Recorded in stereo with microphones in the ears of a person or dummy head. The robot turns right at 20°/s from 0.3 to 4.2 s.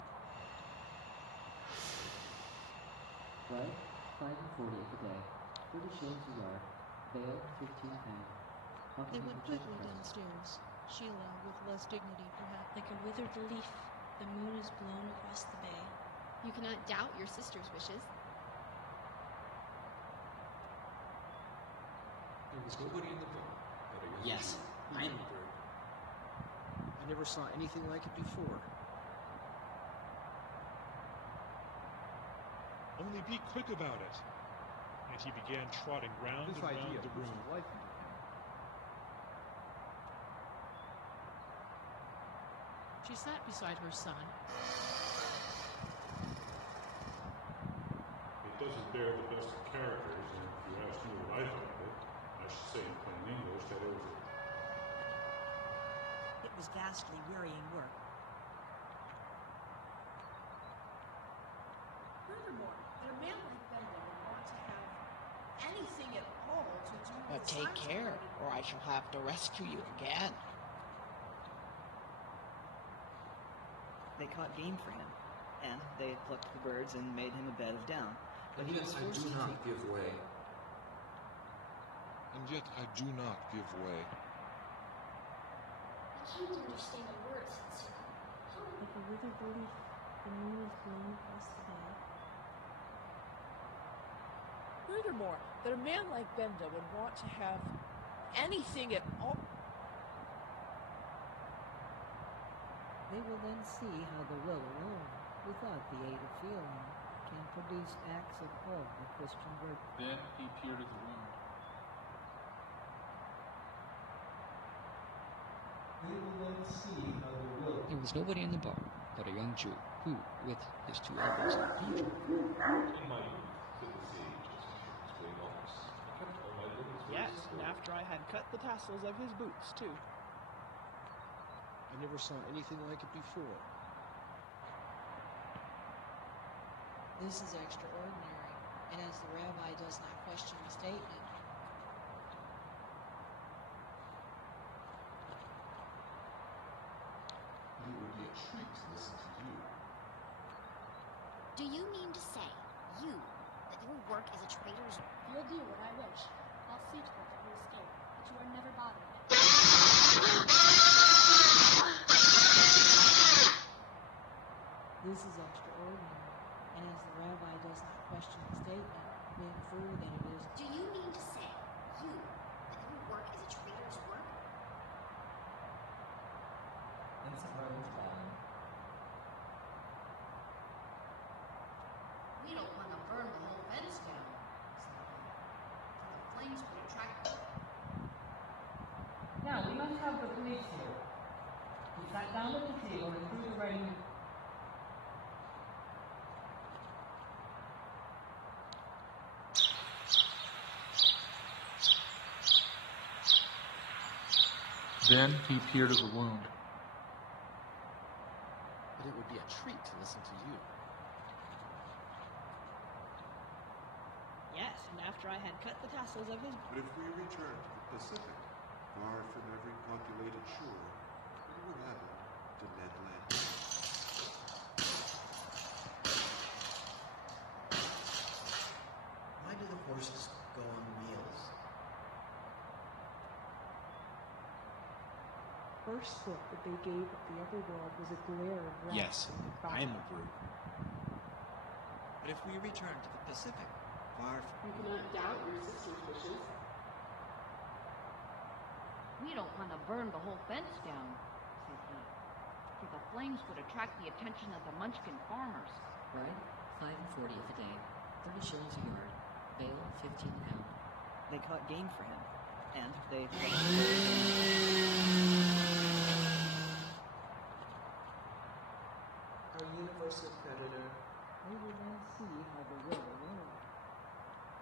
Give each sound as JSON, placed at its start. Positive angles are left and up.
{"t": 1.6, "sound": "a whoosh", "side_deg": -80, "distance_m": 4.5}
{"t": 3.5, "sound": "a man speaking", "side_deg": -30, "distance_m": 3.0}
{"t": 9.1, "sound": "a woman speaking", "side_deg": -80, "distance_m": 0.9}
{"t": 12.8, "sound": "a woman speaking", "side_deg": 45, "distance_m": 2.5}
{"t": 16.4, "sound": "a woman speaking", "side_deg": 60, "distance_m": 1.4}
{"t": 22.5, "sound": "a man speaking", "side_deg": -80, "distance_m": 5.5}
{"t": 24.2, "sound": "a man speaking", "side_deg": 20, "distance_m": 5.0}
{"t": 27.0, "sound": "a man speaking", "side_deg": 85, "distance_m": 1.1}
{"t": 33.0, "sound": "a man speaking", "side_deg": 35, "distance_m": 1.0}
{"t": 36.5, "sound": "a man speaking", "side_deg": 55, "distance_m": 1.1}
{"t": 43.0, "sound": "a woman speaking", "side_deg": 70, "distance_m": 1.0}
{"t": 44.5, "sound": "a drill", "side_deg": -70, "distance_m": 4.5}
{"t": 48.4, "sound": "a man speaking", "side_deg": -80, "distance_m": 5.0}
{"t": 54.2, "sound": "a flute", "side_deg": -65, "distance_m": 5.0}
{"t": 56.4, "sound": "a man speaking", "side_deg": -85, "distance_m": 1.3}
{"t": 62.3, "sound": "a woman speaking", "side_deg": -65, "distance_m": 3.5}
{"t": 67.3, "sound": "a woman speaking", "side_deg": 40, "distance_m": 1.2}
{"t": 74.2, "sound": "a man speaking", "side_deg": 40, "distance_m": 1.4}
{"t": 78.6, "sound": "a man speaking", "side_deg": -80, "distance_m": 6.0}
{"t": 82.3, "sound": "a man speaking", "side_deg": 55, "distance_m": 0.6}
{"t": 86.2, "sound": "a woman speaking", "side_deg": 20, "distance_m": 8.5}
{"t": 88.8, "sound": "a woman speaking", "side_deg": -60, "distance_m": 2.5}
{"t": 94.9, "sound": "a woman speaking", "side_deg": 35, "distance_m": 0.5}
{"t": 103.1, "sound": "a man speaking", "side_deg": -45, "distance_m": 1.0}
{"t": 109.9, "sound": "a man speaking", "side_deg": 35, "distance_m": 3.5}
{"t": 116.0, "sound": "a man speaking", "side_deg": 35, "distance_m": 9.5}
{"t": 117.9, "sound": "a man speaking", "side_deg": -40, "distance_m": 0.8}
{"t": 121.2, "sound": "a dog barking", "side_deg": -20, "distance_m": 5.0}
{"t": 122.9, "sound": "a man speaking", "side_deg": -35, "distance_m": 6.0}
{"t": 127.1, "sound": "a woman speaking", "side_deg": -40, "distance_m": 0.6}
{"t": 131.9, "sound": "a man speaking", "side_deg": -50, "distance_m": 0.6}
{"t": 137.2, "sound": "a woman speaking", "side_deg": 45, "distance_m": 2.0}
{"t": 147.8, "sound": "a man speaking", "side_deg": 30, "distance_m": 8.5}
{"t": 151.6, "sound": "a woman speaking", "side_deg": 65, "distance_m": 0.6}
{"t": 155.2, "sound": "a woman speaking", "side_deg": -25, "distance_m": 3.5}
{"t": 159.3, "sound": "a scream", "side_deg": 65, "distance_m": 1.0}
{"t": 165.0, "sound": "a woman speaking", "side_deg": 40, "distance_m": 1.9}
{"t": 170.6, "sound": "a woman speaking", "side_deg": 80, "distance_m": 4.5}
{"t": 177.2, "sound": "a man speaking", "side_deg": -50, "distance_m": 7.5}
{"t": 182.4, "sound": "a woman speaking", "side_deg": -75, "distance_m": 7.0}
{"t": 187.2, "sound": "a cowbell", "side_deg": 65, "distance_m": 5.0}
{"t": 189.4, "sound": "a man speaking", "side_deg": -10, "distance_m": 7.5}
{"t": 199.6, "sound": "a bird", "side_deg": -50, "distance_m": 0.6}
{"t": 205.0, "sound": "a man speaking", "side_deg": 25, "distance_m": 1.4}
{"t": 209.0, "sound": "a man speaking", "side_deg": 60, "distance_m": 0.8}
{"t": 214.5, "sound": "a woman speaking", "side_deg": -35, "distance_m": 2.0}
{"t": 216.7, "sound": "a man speaking", "side_deg": -60, "distance_m": 3.5}
{"t": 223.3, "sound": "breaking glass", "side_deg": -70, "distance_m": 9.5}
{"t": 229.4, "sound": "a man speaking", "side_deg": 80, "distance_m": 6.0}
{"t": 235.9, "sound": "a woman speaking", "side_deg": -20, "distance_m": 1.5}
{"t": 238.9, "sound": "a man speaking", "side_deg": 20, "distance_m": 1.3}
{"t": 242.2, "sound": "a man speaking", "side_deg": 70, "distance_m": 2.5}
{"t": 244.6, "sound": "a woman speaking", "side_deg": 35, "distance_m": 5.0}
{"t": 249.2, "sound": "a woman speaking", "side_deg": 0, "distance_m": 1.7}
{"t": 256.1, "sound": "a man speaking", "side_deg": -75, "distance_m": 3.0}
{"t": 261.3, "sound": "a man speaking", "side_deg": -35, "distance_m": 0.6}
{"t": 263.3, "sound": "a blender", "side_deg": -15, "distance_m": 0.9}
{"t": 269.5, "sound": "a woman speaking", "side_deg": -20, "distance_m": 6.0}
{"t": 271.4, "sound": "a man speaking", "side_deg": 30, "distance_m": 2.5}
{"t": 272.9, "sound": "a snare drum", "side_deg": 35, "distance_m": 0.9}